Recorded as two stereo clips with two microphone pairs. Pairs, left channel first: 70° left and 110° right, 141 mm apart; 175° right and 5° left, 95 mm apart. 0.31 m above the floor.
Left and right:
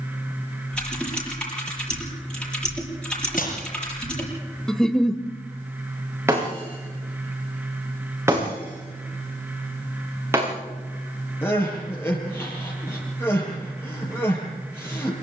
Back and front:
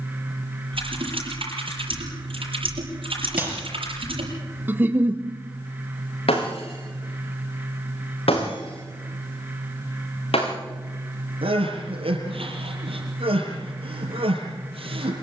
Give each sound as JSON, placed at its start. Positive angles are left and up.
{"t": 0.7, "sound": "typing on a keyboard", "azimuth_deg": -15, "distance_m": 8.0}
{"t": 3.4, "sound": "a clap", "azimuth_deg": 80, "distance_m": 6.0}
{"t": 4.7, "sound": "a giggle", "azimuth_deg": -15, "distance_m": 0.9}
{"t": 6.3, "sound": "breaking glass", "azimuth_deg": 175, "distance_m": 6.5}
{"t": 11.4, "sound": "crying", "azimuth_deg": -5, "distance_m": 6.5}